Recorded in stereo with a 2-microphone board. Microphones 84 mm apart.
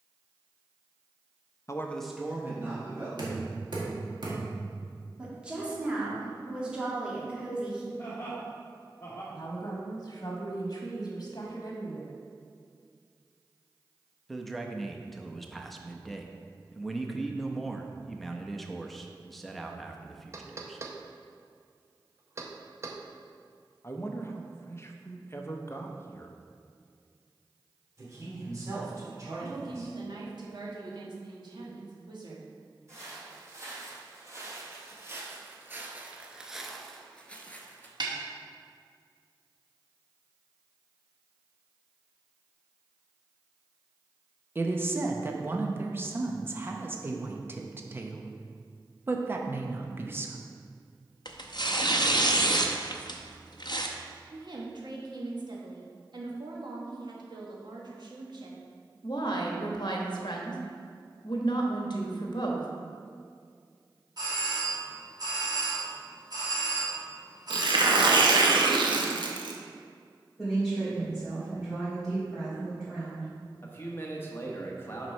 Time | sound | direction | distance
1.7 | a man speaking | 35° left (ahead or behind) | 0.5 m
3.2 | knocking | 65° right (ahead or behind) | 1.6 m
5.2 | a woman speaking | 10° right (ahead or behind) | 2.0 m
8.0 | laughter | 30° left (ahead or behind) | 1.5 m
9.3 | a woman speaking | 45° left (ahead or behind) | 1.0 m
14.3 | a man speaking | centre (ahead or behind) | 0.7 m
20.3 | knocking | 35° right (ahead or behind) | 0.7 m
23.8 | a man speaking | 30° left (ahead or behind) | 0.7 m
28.0 | a man speaking | 40° right (ahead or behind) | 2.5 m
29.4 | a woman speaking | 60° right (ahead or behind) | 1.4 m
32.9 | footsteps | 40° right (ahead or behind) | 2.5 m
38.0 | a snare drum | 60° right (ahead or behind) | 1.0 m
44.5 | a woman speaking | 25° right (ahead or behind) | 0.7 m
51.2 | tearing paper | 60° left (ahead or behind) | 0.5 m
54.3 | a woman speaking | 65° right (ahead or behind) | 1.3 m
59.0 | a woman speaking | 60° left (ahead or behind) | 1.1 m
64.2 | a doorbell | 55° right (ahead or behind) | 2 m
67.5 | tearing paper | 65° right (ahead or behind) | 0.8 m
70.4 | a woman speaking | 15° right (ahead or behind) | 2.5 m
73.6 | a man speaking | 30° left (ahead or behind) | 1.1 m